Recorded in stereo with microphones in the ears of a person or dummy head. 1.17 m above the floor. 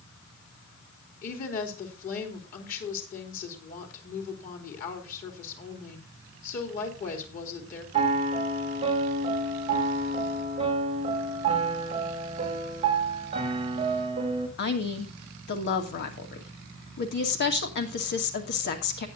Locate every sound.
1.2 s a woman speaking: 50° left (ahead or behind), 3 m
7.9 s a piano: 35° right (ahead or behind), 1.7 m
14.6 s a woman speaking: 55° left (ahead or behind), 2.5 m